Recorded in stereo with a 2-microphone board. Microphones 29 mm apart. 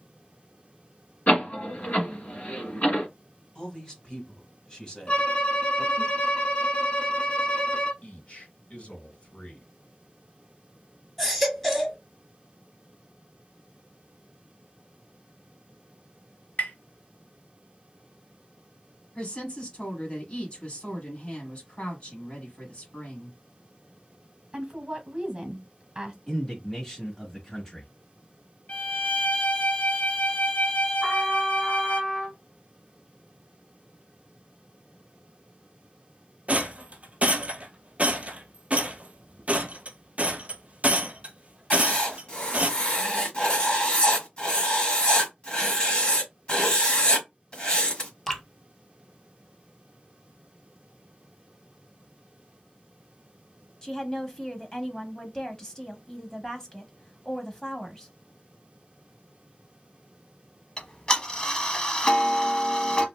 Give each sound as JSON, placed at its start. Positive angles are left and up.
{"t": 1.3, "sound": "a door slam", "side_deg": 60, "distance_m": 1.7}
{"t": 3.5, "sound": "a man speaking", "side_deg": 25, "distance_m": 1.3}
{"t": 5.1, "sound": "a violin", "side_deg": 45, "distance_m": 0.9}
{"t": 8.0, "sound": "a man speaking", "side_deg": 45, "distance_m": 2.0}
{"t": 11.2, "sound": "a baby crying", "side_deg": 5, "distance_m": 1.3}
{"t": 16.6, "sound": "tapping", "side_deg": 50, "distance_m": 2.5}
{"t": 19.1, "sound": "a woman speaking", "side_deg": 35, "distance_m": 1.9}
{"t": 24.5, "sound": "a woman speaking", "side_deg": -25, "distance_m": 1.3}
{"t": 26.3, "sound": "a man speaking", "side_deg": 15, "distance_m": 1.2}
{"t": 28.7, "sound": "a violin", "side_deg": 60, "distance_m": 0.8}
{"t": 31.0, "sound": "a trumpet", "side_deg": -15, "distance_m": 2.0}
{"t": 36.5, "sound": "a rattle", "side_deg": -45, "distance_m": 0.8}
{"t": 41.7, "sound": "writing", "side_deg": 35, "distance_m": 1.4}
{"t": 48.3, "sound": "dripping", "side_deg": 10, "distance_m": 1.0}
{"t": 53.8, "sound": "a woman speaking", "side_deg": 20, "distance_m": 1.0}
{"t": 60.8, "sound": "ticking", "side_deg": 25, "distance_m": 0.8}